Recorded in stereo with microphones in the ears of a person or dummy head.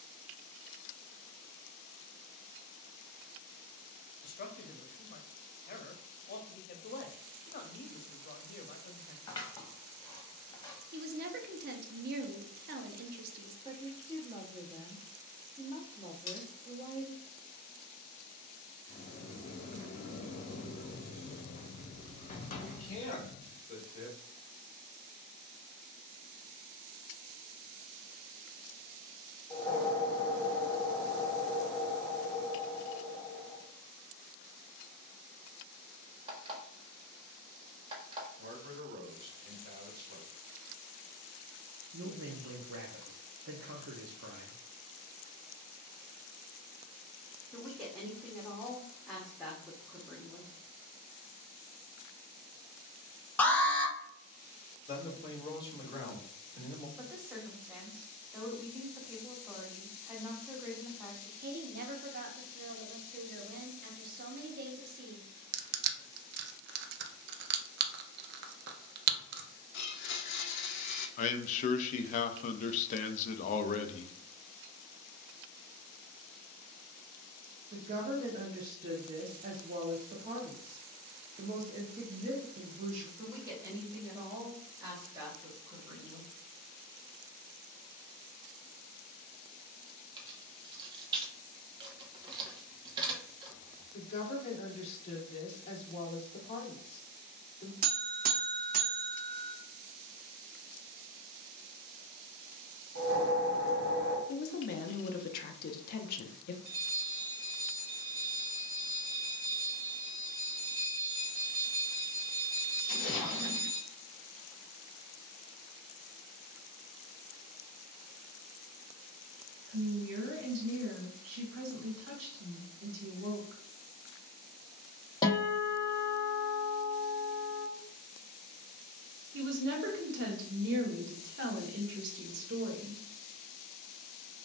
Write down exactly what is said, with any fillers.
Destructive emotions like terror ought to be kept away. Do not needlessly draw near my uncontented. He was never content to merely tell an interesting story. But he did love her then. He must love her, or why... You can't, said Pip. Margaret arose and bowed slowly. The old man blinked rapidly, then conquered his pride. Did we get anything at all? Asked Bassett quaveringly. Then the plane rose from the ground, and in the moment... But this circumstance, though it weakened the papal authority, had not so great an effect. Katie never forgot the thrill that went through her when, after so many days of sea, I am sure she half understands it already. The government understood this as well as the parties. The most insignificant version. Do we get anything at all? Asked Bassett quiveringly. The government understood this as well as the parties. The He was a man who would have attracted attention if... Coming nearer and nearer, she presently touched him, and he awoke. He was never content merely to tell an interesting story.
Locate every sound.
4.2 s a man speaking: 50° left (ahead or behind), 0.8 m
9.3 s scissors: 20° left (ahead or behind), 1.0 m
10.9 s a woman speaking: 55° right (ahead or behind), 0.8 m
13.7 s a woman speaking: 25° right (ahead or behind), 1.1 m
16.3 s cutlery clinking: 55° left (ahead or behind), 1.1 m
18.9 s a sliding door: 45° left (ahead or behind), 0.8 m
22.6 s a man speaking: 45° left (ahead or behind), 2 m
29.5 s a whoosh: 15° left (ahead or behind), 1.0 m
36.3 s an alarm clock: 25° right (ahead or behind), 1.4 m
38.4 s a man speaking: 50° right (ahead or behind), 1.5 m
41.9 s a man speaking: 75° right (ahead or behind), 0.8 m
47.5 s a woman speaking: 5° left (ahead or behind), 0.9 m
53.4 s an alarm: 5° left (ahead or behind), 0.9 m
54.9 s a man speaking: 30° left (ahead or behind), 2.5 m
57.0 s a woman speaking: 5° right (ahead or behind), 1.4 m
61.4 s a woman speaking: 50° right (ahead or behind), 1.0 m
65.5 s crushing: 60° right (ahead or behind), 0.6 m
69.7 s a blender: 60° left (ahead or behind), 0.5 m
71.2 s a man speaking: 45° left (ahead or behind), 0.5 m
77.7 s a woman speaking: 40° right (ahead or behind), 0.9 m
83.2 s a woman speaking: 5° right (ahead or behind), 1.8 m
90.2 s keys jangling: 25° right (ahead or behind), 0.8 m
93.9 s a woman speaking: 40° left (ahead or behind), 1.4 m
97.8 s a buzzer: 45° right (ahead or behind), 0.9 m
103.0 s a whoosh: 75° right (ahead or behind), 1.4 m
104.3 s a woman speaking: 50° left (ahead or behind), 0.6 m
106.7 s a bell: 10° right (ahead or behind), 1.6 m
112.8 s a splash: 35° left (ahead or behind), 1.7 m
119.7 s a woman speaking: 75° right (ahead or behind), 1.9 m
125.2 s a guitar: 25° left (ahead or behind), 1.5 m
129.3 s a woman speaking: 65° right (ahead or behind), 1.1 m